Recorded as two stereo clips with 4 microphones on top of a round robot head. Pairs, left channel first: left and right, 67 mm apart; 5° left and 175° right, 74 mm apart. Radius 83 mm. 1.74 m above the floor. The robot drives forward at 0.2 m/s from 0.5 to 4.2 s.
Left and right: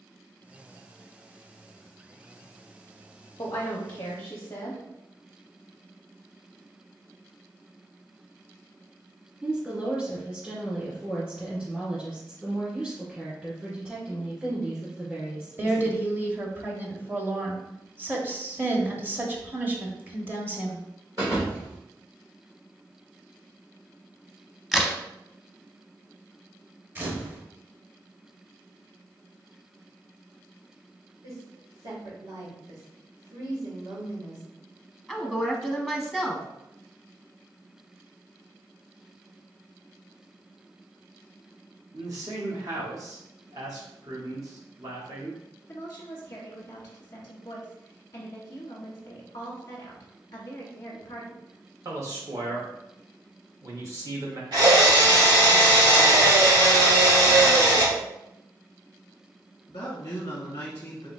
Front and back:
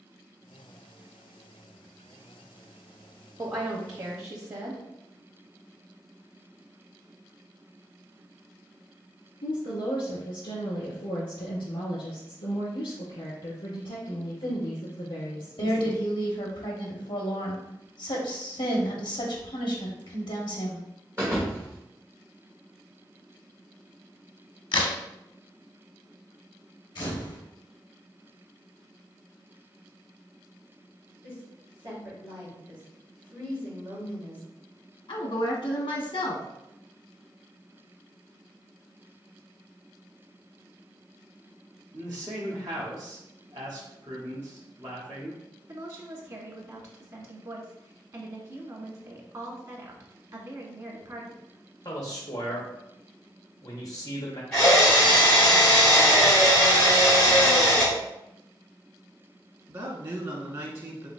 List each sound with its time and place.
3.4 s a woman speaking: 140° left, 0.8 m; by 4.8 s 145° left, 0.9 m
9.4 s a woman speaking: 15° right, 1.8 m
15.6 s a woman speaking: 30° right, 1.1 m
21.2 s a thud: 115° right, 1.2 m
24.7 s a crack: straight ahead, 0.8 m
26.9 s a camera shutter: 30° right, 1.2 m
31.2 s a woman speaking: 125° right, 2.5 m
35.1 s a woman speaking: 5° right, 1.0 m
41.9 s a man speaking: 135° right, 1.1 m
45.7 s a woman speaking: 145° left, 1.3 m
51.9 s a man speaking: 50° right, 1.1 m
54.5 s a drill: 80° right, 2.5 m
59.7 s a man speaking: 145° left, 1.4 m